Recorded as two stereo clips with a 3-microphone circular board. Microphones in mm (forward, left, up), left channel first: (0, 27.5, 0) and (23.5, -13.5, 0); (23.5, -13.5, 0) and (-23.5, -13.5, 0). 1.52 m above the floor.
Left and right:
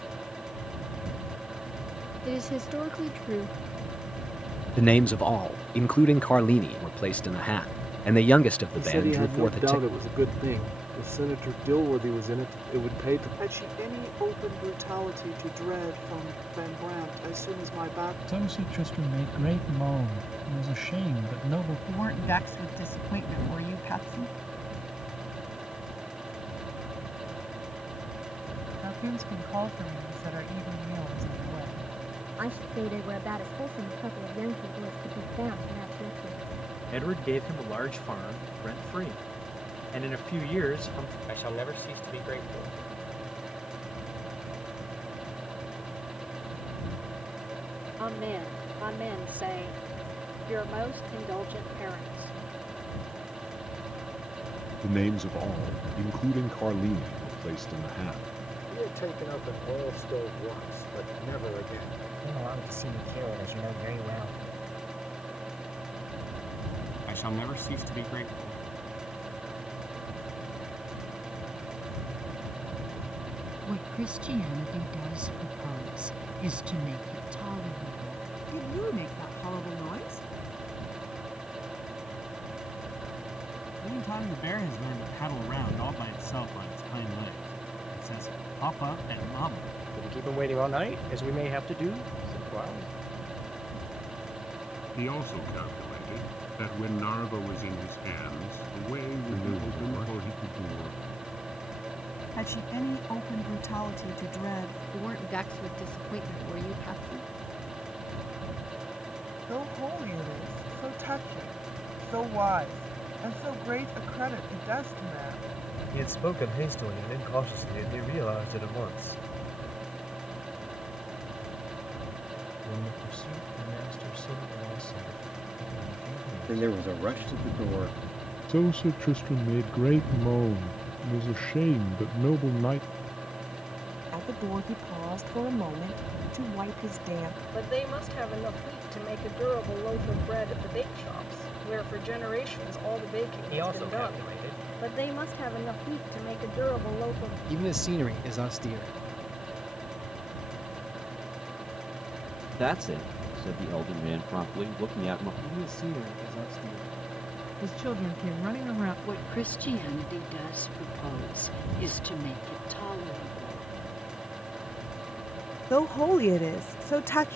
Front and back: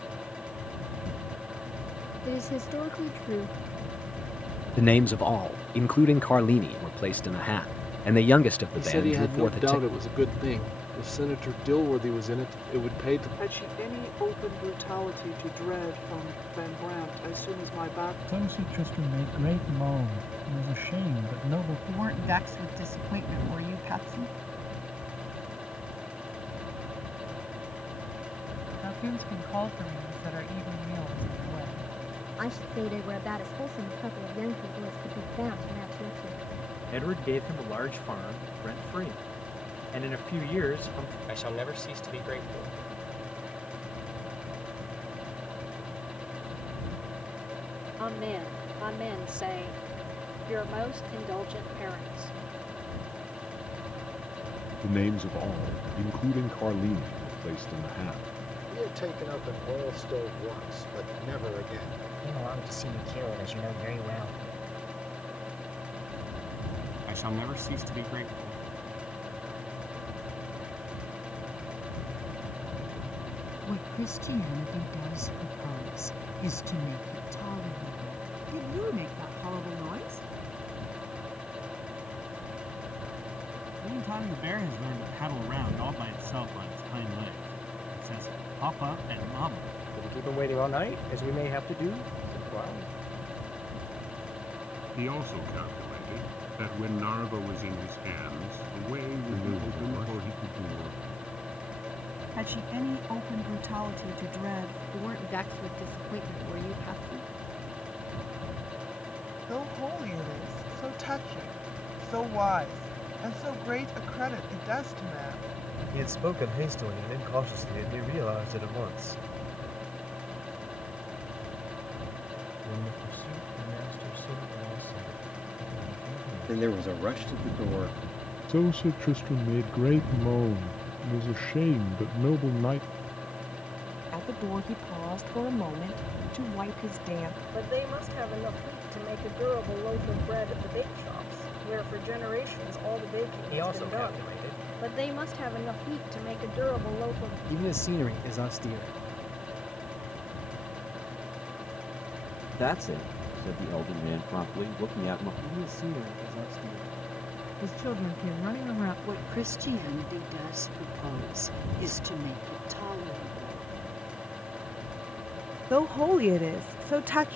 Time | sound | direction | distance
2.2 | a woman speaking | 20° left | ?
4.8 | a man speaking | 55° left | ?
8.8 | a man speaking | 85° right | ?
13.4 | a woman speaking | 45° right | ?
18.3 | a man speaking | 140° right | ?
21.9 | a woman speaking | 155° left | ?
28.8 | a woman speaking | 50° right | ?
32.4 | a woman speaking | 105° right | ?
36.9 | a man speaking | 50° left | ?
41.3 | a man speaking | 70° left | ?
48.0 | a woman speaking | 115° right | ?
54.8 | a man speaking | 40° left | ?
58.7 | a man speaking | 100° left | ?
62.2 | a man speaking | 85° right | ?
67.1 | a man speaking | 155° left | ?
73.7 | a woman speaking | 5° left | ?
78.5 | a woman speaking | 150° left | ?
83.8 | a man speaking | 145° left | ?
90.0 | a man speaking | 25° left | ?
95.0 | a man speaking | 150° left | ?
99.3 | a man speaking | 175° left | ?
102.4 | a woman speaking | 140° left | ?
104.9 | a woman speaking | 50° left | ?
109.5 | a woman speaking | 95° right | ?
115.9 | a man speaking | 155° left | ?
122.7 | a man speaking | 50° left | ?
126.5 | a man speaking | 105° right | ?
128.5 | a man speaking | 55° left | ?
134.1 | a woman speaking | 60° right | ?
137.5 | a woman speaking | 165° right | ?
143.5 | a man speaking | 25° right | ?
144.8 | a woman speaking | 75° left | ?
147.5 | a man speaking | 20° left | ?
152.6 | a man speaking | 10° left | ?
155.4 | a man speaking | 170° right | ?
157.6 | a woman speaking | 15° left | ?
159.0 | a woman speaking | 175° left | ?
165.7 | a woman speaking | 140° left | ?